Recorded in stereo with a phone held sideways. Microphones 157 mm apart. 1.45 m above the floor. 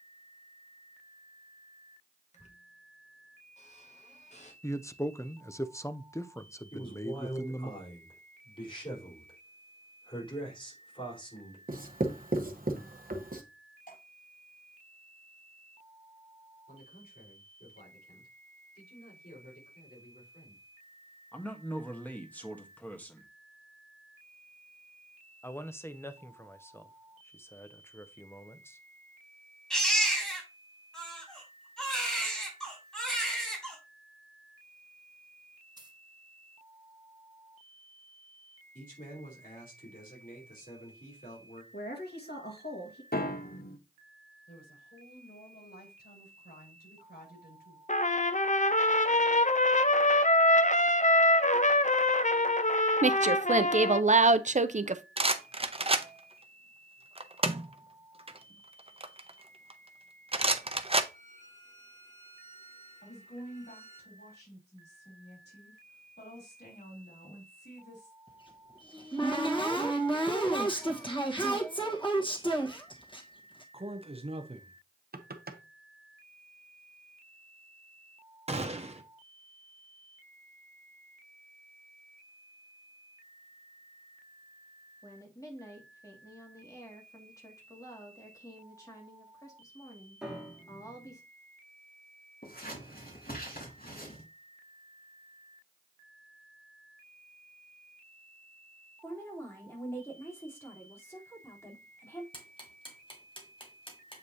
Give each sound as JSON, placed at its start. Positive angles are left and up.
{"t": 2.3, "sound": "a squeak", "side_deg": 45, "distance_m": 1.4}
{"t": 4.6, "sound": "a man speaking", "side_deg": 20, "distance_m": 0.5}
{"t": 6.7, "sound": "a man speaking", "side_deg": 30, "distance_m": 4.0}
{"t": 11.7, "sound": "writing", "side_deg": -60, "distance_m": 1.1}
{"t": 13.9, "sound": "dripping", "side_deg": 55, "distance_m": 6.0}
{"t": 16.7, "sound": "a man speaking", "side_deg": 70, "distance_m": 5.0}
{"t": 21.3, "sound": "a man speaking", "side_deg": 10, "distance_m": 1.3}
{"t": 25.4, "sound": "a man speaking", "side_deg": 15, "distance_m": 0.6}
{"t": 29.7, "sound": "a baby crying", "side_deg": 5, "distance_m": 3.5}
{"t": 35.8, "sound": "a dropped coin", "side_deg": -25, "distance_m": 1.6}
{"t": 38.8, "sound": "a man speaking", "side_deg": 55, "distance_m": 3.5}
{"t": 41.7, "sound": "a woman speaking", "side_deg": 85, "distance_m": 2.0}
{"t": 43.1, "sound": "a piano", "side_deg": 70, "distance_m": 0.7}
{"t": 44.5, "sound": "a woman speaking", "side_deg": 75, "distance_m": 5.5}
{"t": 47.9, "sound": "a trumpet", "side_deg": 50, "distance_m": 0.5}
{"t": 53.0, "sound": "a woman speaking", "side_deg": -50, "distance_m": 0.5}
{"t": 55.2, "sound": "a rattle", "side_deg": -35, "distance_m": 0.7}
{"t": 61.1, "sound": "a violin", "side_deg": 45, "distance_m": 6.0}
{"t": 63.0, "sound": "a woman speaking", "side_deg": 85, "distance_m": 3.5}
{"t": 68.3, "sound": "a cupboard door", "side_deg": 30, "distance_m": 1.4}
{"t": 73.7, "sound": "a man speaking", "side_deg": -35, "distance_m": 0.7}
{"t": 75.1, "sound": "knocking", "side_deg": -70, "distance_m": 0.8}
{"t": 78.5, "sound": "a gunshot", "side_deg": -40, "distance_m": 0.9}
{"t": 85.0, "sound": "a woman speaking", "side_deg": 20, "distance_m": 2.5}
{"t": 90.2, "sound": "a piano", "side_deg": -5, "distance_m": 2.0}
{"t": 92.4, "sound": "scissors", "side_deg": 65, "distance_m": 3.0}
{"t": 99.0, "sound": "a woman speaking", "side_deg": 15, "distance_m": 3.5}
{"t": 102.3, "sound": "ticking", "side_deg": 35, "distance_m": 1.7}